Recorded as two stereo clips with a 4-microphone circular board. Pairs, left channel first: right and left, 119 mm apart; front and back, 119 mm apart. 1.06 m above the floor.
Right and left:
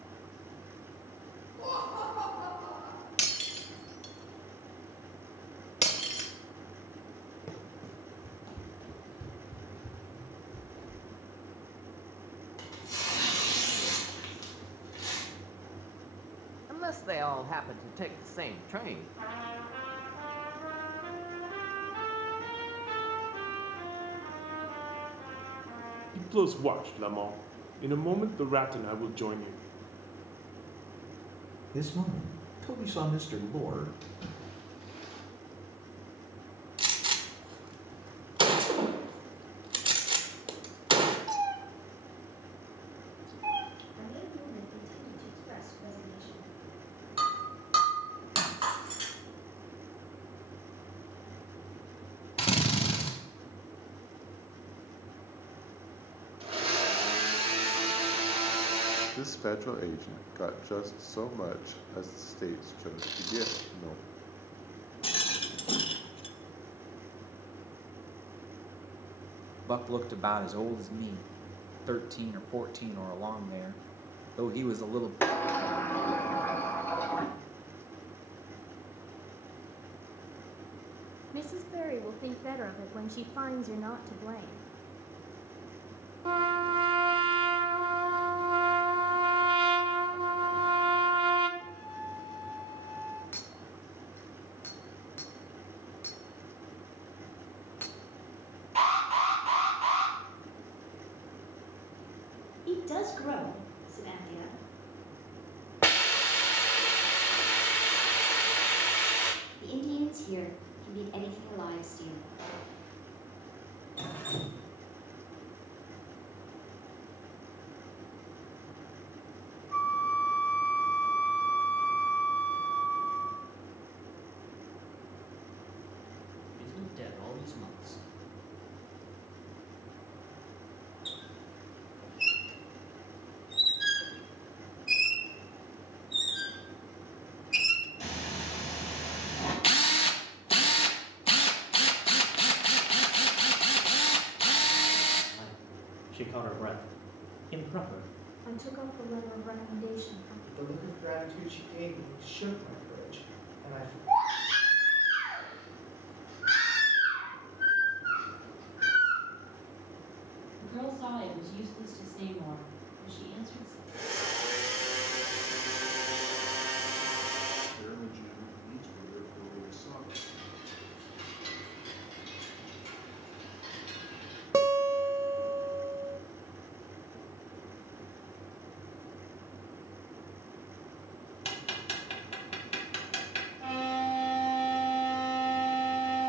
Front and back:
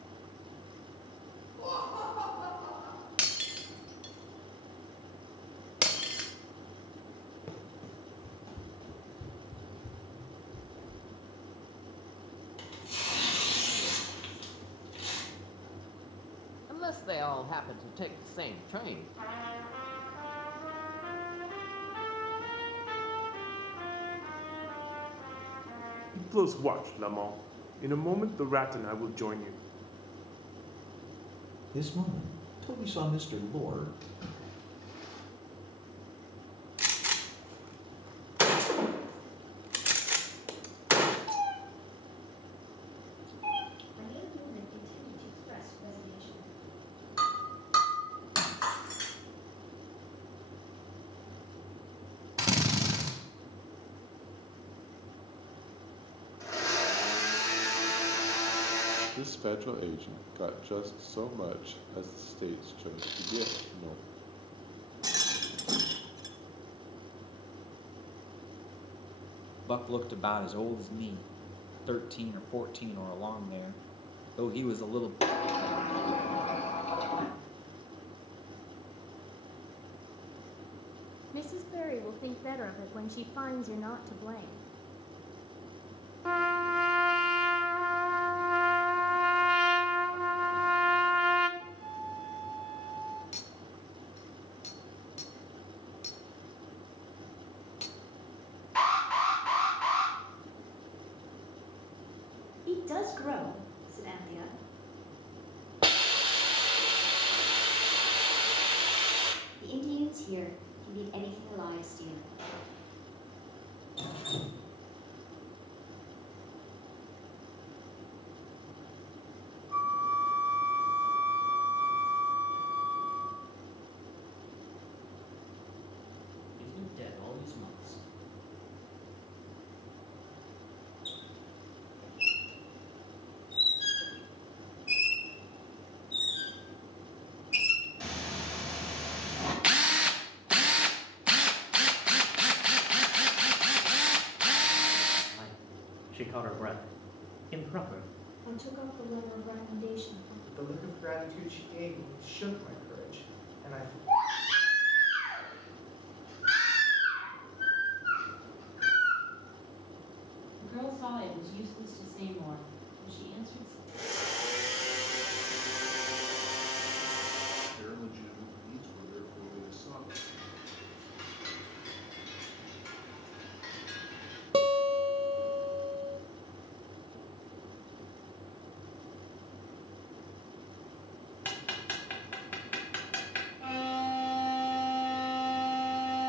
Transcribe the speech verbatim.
Unless they all happen to take the same train. Keep close watch, Lamont. In a moment, the rat and I will join you. This moment, Toby saw Mister Lord This federal agent got just so much as the states chose to give. No. Buck looked about as old as me, thirteen or fourteen or along there, though he was a little... Missus Berry will think better of it when she finds you're not to blame. It does grow, said Anthea. The Indians here can beat anything alive stealing. He's been dead all these months. She caught her breath. Improper. I took out the letter of recommendation from... The look of gratitude she gave me shook my courage, and I... The girl saw it was useless to say more, but she answered... Imogen meets with her for a little supper.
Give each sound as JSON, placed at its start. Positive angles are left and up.
{"t": 1.6, "sound": "laughter", "azimuth_deg": 35, "distance_m": 4.5}
{"t": 3.2, "sound": "breaking glass", "azimuth_deg": -100, "distance_m": 1.2}
{"t": 7.5, "sound": "running footsteps", "azimuth_deg": -50, "distance_m": 1.2}
{"t": 12.6, "sound": "tearing paper", "azimuth_deg": -35, "distance_m": 1.9}
{"t": 16.7, "sound": "a woman speaking", "azimuth_deg": 30, "distance_m": 0.5}
{"t": 19.2, "sound": "a trumpet", "azimuth_deg": 40, "distance_m": 3.5}
{"t": 26.1, "sound": "a man speaking", "azimuth_deg": 120, "distance_m": 0.7}
{"t": 31.7, "sound": "a man speaking", "azimuth_deg": 155, "distance_m": 0.7}
{"t": 34.0, "sound": "a splash", "azimuth_deg": -55, "distance_m": 4.0}
{"t": 36.8, "sound": "a gunshot", "azimuth_deg": 110, "distance_m": 0.9}
{"t": 41.3, "sound": "a cat meowing", "azimuth_deg": 145, "distance_m": 0.7}
{"t": 44.0, "sound": "a woman speaking", "azimuth_deg": 25, "distance_m": 4.5}
{"t": 47.2, "sound": "breaking glass", "azimuth_deg": 55, "distance_m": 3.5}
{"t": 52.4, "sound": "a drill", "azimuth_deg": -120, "distance_m": 1.2}
{"t": 56.4, "sound": "a blender", "azimuth_deg": 60, "distance_m": 1.6}
{"t": 59.2, "sound": "a man speaking", "azimuth_deg": -150, "distance_m": 0.6}
{"t": 63.0, "sound": "tearing paper", "azimuth_deg": 140, "distance_m": 0.8}
{"t": 65.0, "sound": "a rattle", "azimuth_deg": -125, "distance_m": 0.6}
{"t": 69.7, "sound": "a man speaking", "azimuth_deg": 35, "distance_m": 0.6}
{"t": 75.2, "sound": "a sliding door", "azimuth_deg": -20, "distance_m": 0.8}
{"t": 81.3, "sound": "a woman speaking", "azimuth_deg": 45, "distance_m": 0.8}
{"t": 86.2, "sound": "a trumpet", "azimuth_deg": 95, "distance_m": 0.6}
{"t": 91.6, "sound": "a flute", "azimuth_deg": -140, "distance_m": 1.5}
{"t": 93.3, "sound": "a clink", "azimuth_deg": -15, "distance_m": 0.5}
{"t": 98.8, "sound": "an alarm", "azimuth_deg": 75, "distance_m": 3.5}
{"t": 102.7, "sound": "a woman speaking", "azimuth_deg": -110, "distance_m": 2.0}
{"t": 105.8, "sound": "a hiss", "azimuth_deg": -155, "distance_m": 1.0}
{"t": 109.6, "sound": "a woman speaking", "azimuth_deg": -130, "distance_m": 2.0}
{"t": 112.4, "sound": "a gunshot", "azimuth_deg": -35, "distance_m": 3.0}
{"t": 114.0, "sound": "dripping", "azimuth_deg": -20, "distance_m": 0.8}
{"t": 119.7, "sound": "a flute", "azimuth_deg": -140, "distance_m": 0.5}
{"t": 126.6, "sound": "a man speaking", "azimuth_deg": -5, "distance_m": 1.6}
{"t": 131.1, "sound": "a squeak", "azimuth_deg": 5, "distance_m": 0.8}
{"t": 138.0, "sound": "breathing", "azimuth_deg": -80, "distance_m": 2.5}
{"t": 139.6, "sound": "a drill", "azimuth_deg": -100, "distance_m": 0.9}
{"t": 145.3, "sound": "a man speaking", "azimuth_deg": -75, "distance_m": 1.4}
{"t": 148.4, "sound": "a woman speaking", "azimuth_deg": -20, "distance_m": 1.9}
{"t": 150.5, "sound": "a man speaking", "azimuth_deg": 65, "distance_m": 3.0}
{"t": 154.1, "sound": "a baby crying", "azimuth_deg": 25, "distance_m": 5.0}
{"t": 160.6, "sound": "a woman speaking", "azimuth_deg": 45, "distance_m": 4.0}
{"t": 163.9, "sound": "a blender", "azimuth_deg": 25, "distance_m": 5.5}
{"t": 167.8, "sound": "a man speaking", "azimuth_deg": -80, "distance_m": 2.0}
{"t": 170.1, "sound": "a chime", "azimuth_deg": 60, "distance_m": 3.5}
{"t": 174.5, "sound": "a guitar", "azimuth_deg": 155, "distance_m": 0.5}
{"t": 181.4, "sound": "ticking", "azimuth_deg": -75, "distance_m": 1.6}
{"t": 183.6, "sound": "a violin", "azimuth_deg": 25, "distance_m": 5.5}